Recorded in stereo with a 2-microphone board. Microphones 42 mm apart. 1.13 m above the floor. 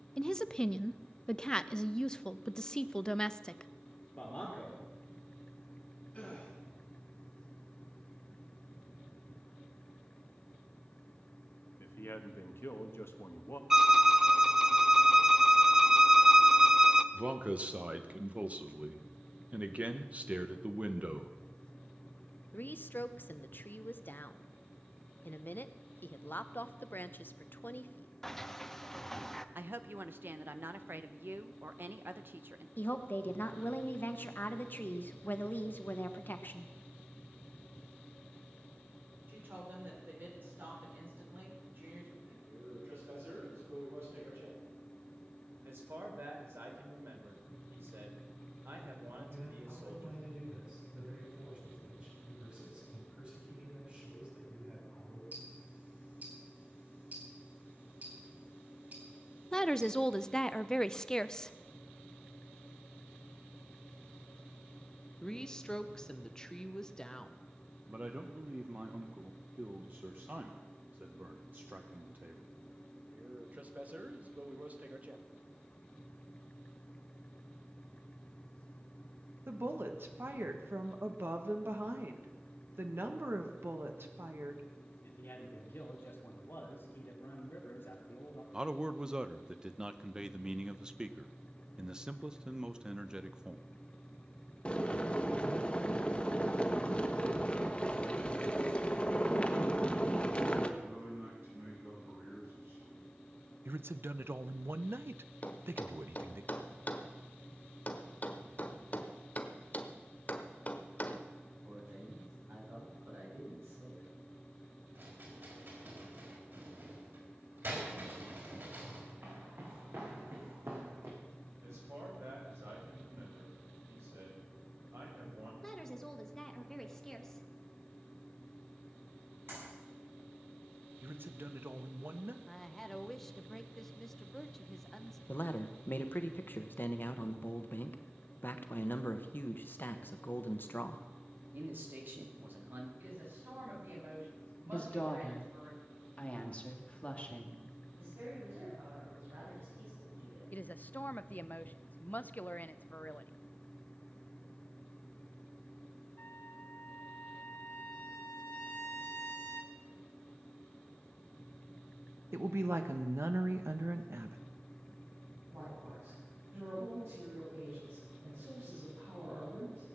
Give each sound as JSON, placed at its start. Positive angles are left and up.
{"t": 0.2, "sound": "a woman speaking", "side_deg": 15, "distance_m": 0.5}
{"t": 4.2, "sound": "a man speaking", "side_deg": 30, "distance_m": 3.0}
{"t": 6.1, "sound": "a gasp", "side_deg": 30, "distance_m": 4.0}
{"t": 11.8, "sound": "a man speaking", "side_deg": 75, "distance_m": 1.5}
{"t": 13.7, "sound": "a violin", "side_deg": -15, "distance_m": 0.6}
{"t": 17.1, "sound": "a man speaking", "side_deg": -35, "distance_m": 1.1}
{"t": 22.5, "sound": "a woman speaking", "side_deg": 50, "distance_m": 0.7}
{"t": 28.2, "sound": "a sliding door", "side_deg": 10, "distance_m": 0.6}
{"t": 29.6, "sound": "a woman speaking", "side_deg": -55, "distance_m": 0.9}
{"t": 32.8, "sound": "a woman speaking", "side_deg": 50, "distance_m": 1.1}
{"t": 39.3, "sound": "a woman speaking", "side_deg": -50, "distance_m": 4.5}
{"t": 42.4, "sound": "a man speaking", "side_deg": -70, "distance_m": 8.5}
{"t": 45.6, "sound": "a man speaking", "side_deg": -70, "distance_m": 3.5}
{"t": 49.3, "sound": "a man speaking", "side_deg": -25, "distance_m": 6.5}
{"t": 55.3, "sound": "ticking", "side_deg": -45, "distance_m": 3.5}
{"t": 59.5, "sound": "a woman speaking", "side_deg": 15, "distance_m": 0.5}
{"t": 65.2, "sound": "a woman speaking", "side_deg": 15, "distance_m": 0.8}
{"t": 67.9, "sound": "a man speaking", "side_deg": -45, "distance_m": 1.0}
{"t": 73.1, "sound": "a man speaking", "side_deg": -35, "distance_m": 1.7}
{"t": 79.5, "sound": "a woman speaking", "side_deg": -60, "distance_m": 1.4}
{"t": 85.0, "sound": "a man speaking", "side_deg": 65, "distance_m": 2.5}
{"t": 88.5, "sound": "a man speaking", "side_deg": -20, "distance_m": 0.6}
{"t": 94.7, "sound": "boiling", "side_deg": 25, "distance_m": 1.2}
{"t": 100.8, "sound": "a man speaking", "side_deg": -70, "distance_m": 8.5}
{"t": 103.7, "sound": "a man speaking", "side_deg": -65, "distance_m": 0.6}
{"t": 105.4, "sound": "a thud", "side_deg": 40, "distance_m": 1.0}
{"t": 111.6, "sound": "a man speaking", "side_deg": -85, "distance_m": 7.5}
{"t": 115.0, "sound": "a rattle", "side_deg": -60, "distance_m": 4.5}
{"t": 119.2, "sound": "footsteps", "side_deg": -80, "distance_m": 6.5}
{"t": 121.6, "sound": "a man speaking", "side_deg": -80, "distance_m": 6.5}
{"t": 125.6, "sound": "a woman speaking", "side_deg": 10, "distance_m": 1.2}
{"t": 129.5, "sound": "a clap", "side_deg": -70, "distance_m": 8.5}
{"t": 131.0, "sound": "a man speaking", "side_deg": -60, "distance_m": 1.0}
{"t": 132.5, "sound": "a woman speaking", "side_deg": 10, "distance_m": 1.0}
{"t": 135.3, "sound": "a man speaking", "side_deg": 50, "distance_m": 1.1}
{"t": 141.5, "sound": "a man speaking", "side_deg": -50, "distance_m": 2.5}
{"t": 143.0, "sound": "a woman speaking", "side_deg": -70, "distance_m": 6.5}
{"t": 144.7, "sound": "a woman speaking", "side_deg": 30, "distance_m": 2.5}
{"t": 148.0, "sound": "a woman speaking", "side_deg": -80, "distance_m": 7.0}
{"t": 150.5, "sound": "a woman speaking", "side_deg": 40, "distance_m": 0.5}
{"t": 156.2, "sound": "a trumpet", "side_deg": 60, "distance_m": 2.5}
{"t": 162.3, "sound": "a woman speaking", "side_deg": -80, "distance_m": 0.8}
{"t": 165.5, "sound": "a woman speaking", "side_deg": -85, "distance_m": 9.5}